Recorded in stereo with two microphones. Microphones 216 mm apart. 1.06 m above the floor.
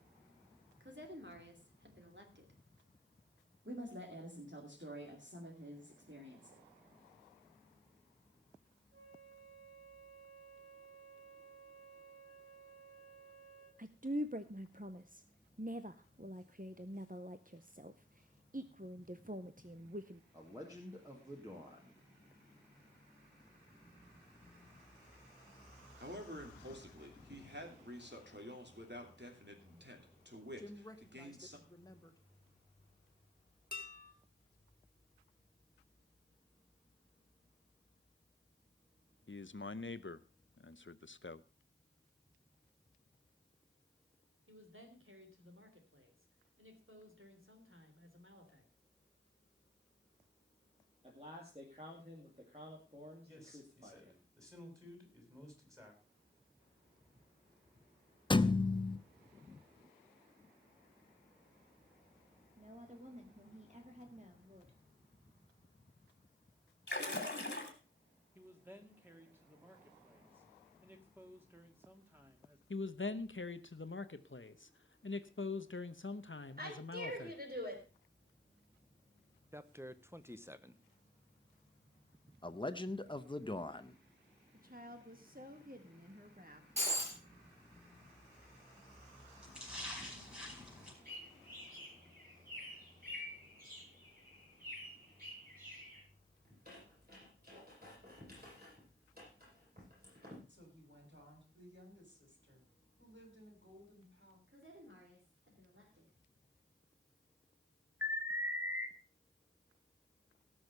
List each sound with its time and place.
0.8 s a woman speaking: 65° right (ahead or behind), 3 m
3.6 s a woman speaking: 65° right (ahead or behind), 2.5 m
8.9 s a flute: 50° right (ahead or behind), 7 m
13.8 s a woman speaking: 45° right (ahead or behind), 0.6 m
20.3 s a man speaking: 20° right (ahead or behind), 2 m
26.0 s a man speaking: 60° right (ahead or behind), 3 m
30.6 s a woman speaking: 20° left (ahead or behind), 1.5 m
33.7 s dishes clattering: 45° left (ahead or behind), 3 m
39.3 s a man speaking: 70° left (ahead or behind), 0.7 m
44.5 s a man speaking: 85° right, 3 m
51.0 s a man speaking: 30° right (ahead or behind), 2.5 m
53.3 s a man speaking: 15° right (ahead or behind), 5.5 m
58.3 s a thud: 25° left (ahead or behind), 0.5 m
62.6 s a woman speaking: 35° right (ahead or behind), 1.6 m
66.9 s a splash: 60° left (ahead or behind), 3 m
68.3 s a man speaking: 10° right (ahead or behind), 2.5 m
72.7 s a man speaking: 75° left (ahead or behind), 0.8 m
76.6 s a woman speaking: 50° right (ahead or behind), 4 m
79.5 s a man speaking: 10° right (ahead or behind), 0.9 m
82.4 s a man speaking: 25° left (ahead or behind), 0.8 m
84.5 s a woman speaking: 45° right (ahead or behind), 1.2 m
86.8 s breaking glass: 30° right (ahead or behind), 5.5 m
89.4 s a splash: 5° right (ahead or behind), 5.5 m
91.0 s a bird: 45° right (ahead or behind), 8 m
96.5 s a squeak: 45° right (ahead or behind), 10 m
100.5 s a woman speaking: 65° right (ahead or behind), 6 m
104.5 s a woman speaking: 65° right (ahead or behind), 4 m
108.0 s an alarm: 10° right (ahead or behind), 1.6 m